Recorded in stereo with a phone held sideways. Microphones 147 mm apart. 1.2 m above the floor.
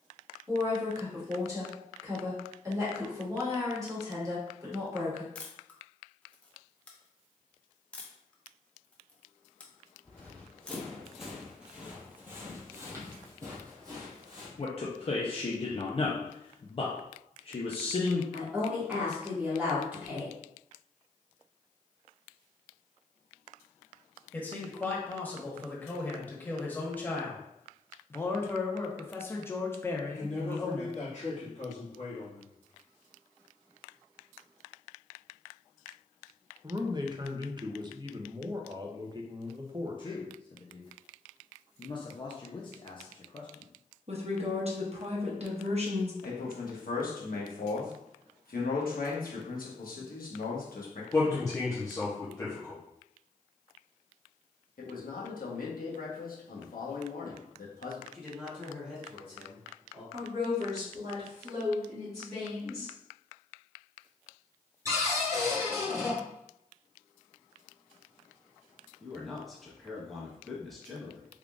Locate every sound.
0.5 s a woman speaking: 20° right (ahead or behind), 1.9 m
5.3 s a camera shutter: 10° left (ahead or behind), 0.6 m
10.1 s running footsteps: 10° left (ahead or behind), 1.5 m; by 14.5 s 25° right (ahead or behind), 1.9 m
14.6 s a man speaking: 40° left (ahead or behind), 0.5 m
18.3 s a woman speaking: 10° right (ahead or behind), 1.2 m
24.3 s a man speaking: 10° left (ahead or behind), 1.0 m
28.1 s a man speaking: 15° left (ahead or behind), 0.7 m
30.1 s a man speaking: 50° left (ahead or behind), 1.9 m
36.6 s a man speaking: 30° right (ahead or behind), 0.5 m
40.0 s a man speaking: 35° left (ahead or behind), 0.6 m
44.1 s a woman speaking: 45° right (ahead or behind), 0.8 m
46.2 s a man speaking: 80° left, 1.1 m
51.1 s a man speaking: 20° left (ahead or behind), 0.8 m
54.8 s a man speaking: 75° left (ahead or behind), 1.1 m
58.1 s a man speaking: 15° left (ahead or behind), 1.6 m
60.1 s a woman speaking: 50° right (ahead or behind), 1.9 m
64.8 s a cupboard door: 20° right (ahead or behind), 1.3 m
69.0 s a man speaking: centre (ahead or behind), 1.1 m